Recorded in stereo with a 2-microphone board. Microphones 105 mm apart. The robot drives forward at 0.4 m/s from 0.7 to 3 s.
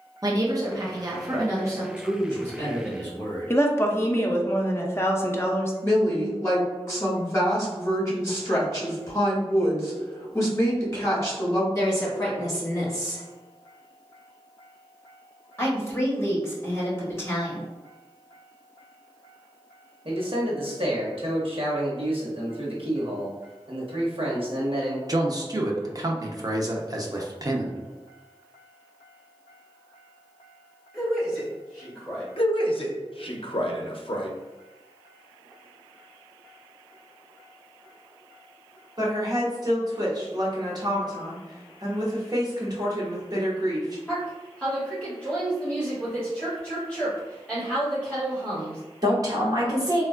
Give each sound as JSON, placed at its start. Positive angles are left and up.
{"t": 0.2, "sound": "a woman speaking", "side_deg": -35, "distance_m": 0.6}
{"t": 2.0, "sound": "a man speaking", "side_deg": 25, "distance_m": 1.7}
{"t": 3.5, "sound": "a woman speaking", "side_deg": 25, "distance_m": 0.5}
{"t": 5.8, "sound": "a woman speaking", "side_deg": 30, "distance_m": 1.5}
{"t": 11.8, "sound": "a woman speaking", "side_deg": 30, "distance_m": 1.5}
{"t": 15.6, "sound": "a woman speaking", "side_deg": 25, "distance_m": 1.1}
{"t": 20.1, "sound": "a man speaking", "side_deg": -60, "distance_m": 1.0}
{"t": 25.1, "sound": "a man speaking", "side_deg": -40, "distance_m": 0.5}
{"t": 30.9, "sound": "a man speaking", "side_deg": 5, "distance_m": 1.9}
{"t": 32.4, "sound": "a man speaking", "side_deg": 55, "distance_m": 0.5}
{"t": 39.0, "sound": "a woman speaking", "side_deg": -40, "distance_m": 1.0}
{"t": 44.1, "sound": "a woman speaking", "side_deg": 10, "distance_m": 1.8}
{"t": 49.0, "sound": "a woman speaking", "side_deg": -35, "distance_m": 1.2}